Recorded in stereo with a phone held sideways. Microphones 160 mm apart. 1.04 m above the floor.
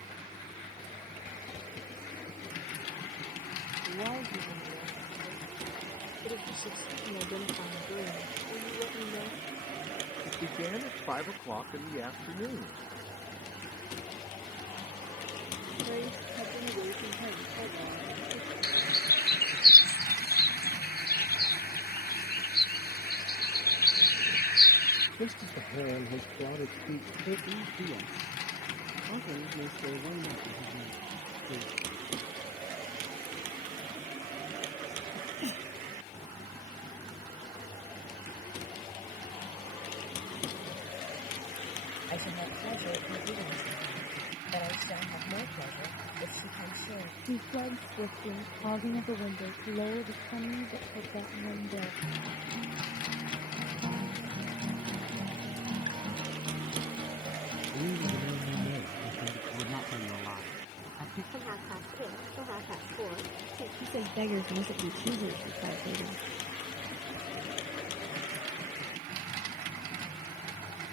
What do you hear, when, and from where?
3.9 s a woman speaking: 40° right (ahead or behind); by 6.1 s 20° right (ahead or behind)
6.2 s a woman speaking: 30° left (ahead or behind)
10.2 s a man speaking: 10° left (ahead or behind)
15.8 s a woman speaking: 70° right (ahead or behind)
18.6 s a bird: 75° left (ahead or behind)
25.2 s a man speaking: 70° left (ahead or behind)
27.5 s a man speaking: 45° right (ahead or behind)
31.8 s a finger snap: 75° right (ahead or behind)
35.1 s a sneeze: 45° right (ahead or behind)
42.1 s a woman speaking: 55° left (ahead or behind)
47.2 s a woman speaking: 45° left (ahead or behind)
52.0 s a guitar: 30° right (ahead or behind)
57.7 s a man speaking: 60° right (ahead or behind)
59.5 s a man speaking: centre (ahead or behind)
61.3 s a woman speaking: 15° right (ahead or behind)
63.8 s a woman speaking: 45° right (ahead or behind)